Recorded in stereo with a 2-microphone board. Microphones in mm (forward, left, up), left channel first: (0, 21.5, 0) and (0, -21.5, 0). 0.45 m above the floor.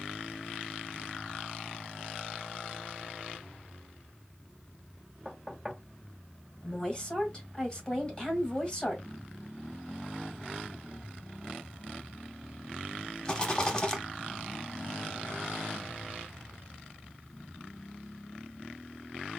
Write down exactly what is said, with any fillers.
Noise art? I exclaimed, and voice art.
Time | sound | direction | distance
5.2 | knocking | 10° right (ahead or behind) | 1.6 m
6.6 | a woman speaking | 20° left (ahead or behind) | 2 m
13.2 | a rattle | 20° left (ahead or behind) | 1.1 m